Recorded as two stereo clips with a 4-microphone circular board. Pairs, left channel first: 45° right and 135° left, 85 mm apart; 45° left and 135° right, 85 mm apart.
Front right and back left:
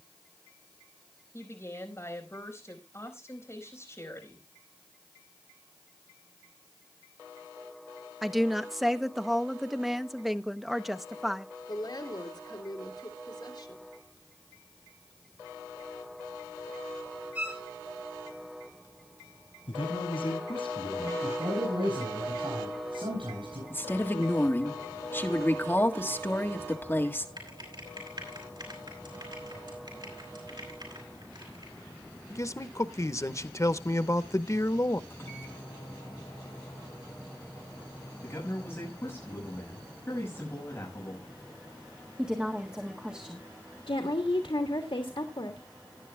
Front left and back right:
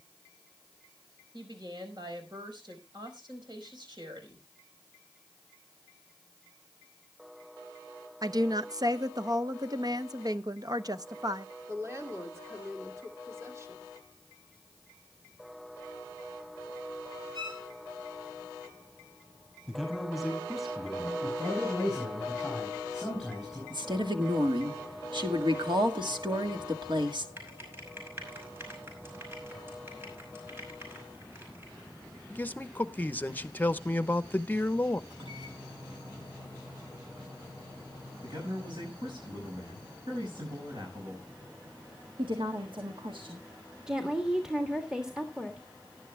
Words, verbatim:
He began by a burst of ostentatious charity. I do not say that the whole of the demands of England are justified. The landlords come in and took possession. The government is a Christian. The elder Raisin replied, sometimes. Instead of ignoring, she would recall the story of the place. She gives me cookies and she tells me about the dear Lord. The governor was a brisk little man, very simple and affable. He did not answer my question. Gently, he turned her face upward.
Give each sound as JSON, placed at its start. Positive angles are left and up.
{"t": 1.3, "sound": "a woman speaking", "azimuth_deg": -105, "distance_m": 4.5}
{"t": 8.2, "sound": "a woman speaking", "azimuth_deg": -140, "distance_m": 0.7}
{"t": 11.7, "sound": "a woman speaking", "azimuth_deg": -80, "distance_m": 2.5}
{"t": 17.4, "sound": "a violin", "azimuth_deg": -160, "distance_m": 3.5}
{"t": 19.7, "sound": "a man speaking", "azimuth_deg": -45, "distance_m": 6.5}
{"t": 21.2, "sound": "a man speaking", "azimuth_deg": 140, "distance_m": 8.0}
{"t": 23.7, "sound": "a woman speaking", "azimuth_deg": -110, "distance_m": 1.6}
{"t": 27.4, "sound": "typing on a keyboard", "azimuth_deg": 165, "distance_m": 5.5}
{"t": 32.3, "sound": "a man speaking", "azimuth_deg": -10, "distance_m": 0.7}
{"t": 35.1, "sound": "a microwave", "azimuth_deg": -105, "distance_m": 9.0}
{"t": 38.2, "sound": "a man speaking", "azimuth_deg": -110, "distance_m": 6.0}
{"t": 42.2, "sound": "a woman speaking", "azimuth_deg": -145, "distance_m": 1.5}
{"t": 43.9, "sound": "a woman speaking", "azimuth_deg": -50, "distance_m": 1.4}